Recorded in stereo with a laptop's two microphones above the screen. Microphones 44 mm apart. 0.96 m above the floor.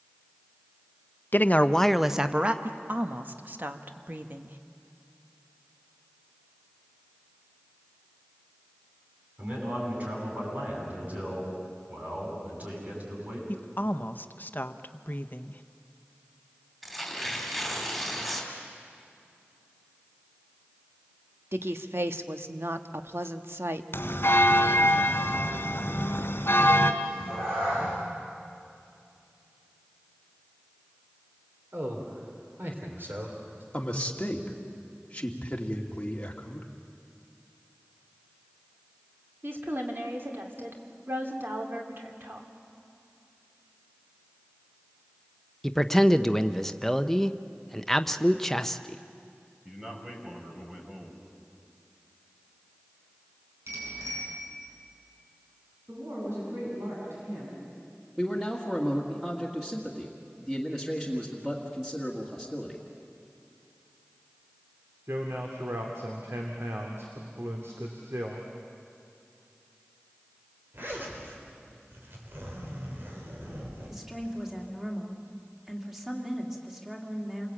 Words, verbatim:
Getting our wireless appara He almost stopped breathing. He almost stopped breathing. Dickie's face was not a pleasant sight. A mistake, she pityingly echoed. These preliminaries adjusted, Rose and Oliver returned home. He pretended to invisibility and absolute chastity. We were now for a moment the object of sympathy. The administration was the butt of considerable hostility. Joe now threw out some ten pounds, but the balloon stood still. His strength was abnormal, and for some minutes the struggling man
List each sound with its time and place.
1.3 s a man speaking: 50° left (ahead or behind), 0.6 m; by 2.5 s 30° right (ahead or behind), 1.0 m
2.6 s a woman speaking: 45° right (ahead or behind), 1.5 m
9.4 s a man speaking: 40° right (ahead or behind), 9.5 m
13.5 s a woman speaking: 45° left (ahead or behind), 0.8 m
16.8 s tearing paper: 5° right (ahead or behind), 3 m
21.5 s a woman speaking: 65° right (ahead or behind), 1.2 m
23.9 s a bell: 65° left (ahead or behind), 1.7 m
27.0 s a cat meowing: 65° right (ahead or behind), 8 m
31.7 s a man speaking: 55° right (ahead or behind), 3 m
33.7 s a man speaking: 30° left (ahead or behind), 2.5 m
39.4 s a woman speaking: 60° right (ahead or behind), 2.5 m
45.6 s a man speaking: 5° left (ahead or behind), 0.6 m
49.6 s a man speaking: 20° right (ahead or behind), 5 m
53.7 s a bicycle bell: 90° right, 7 m
55.9 s a woman speaking: 80° right, 7.5 m
58.2 s a man speaking: 10° right (ahead or behind), 1.6 m
65.1 s a man speaking: 80° right, 2 m
70.7 s a zipper: 55° right (ahead or behind), 4.5 m
73.9 s a woman speaking: 10° right (ahead or behind), 2 m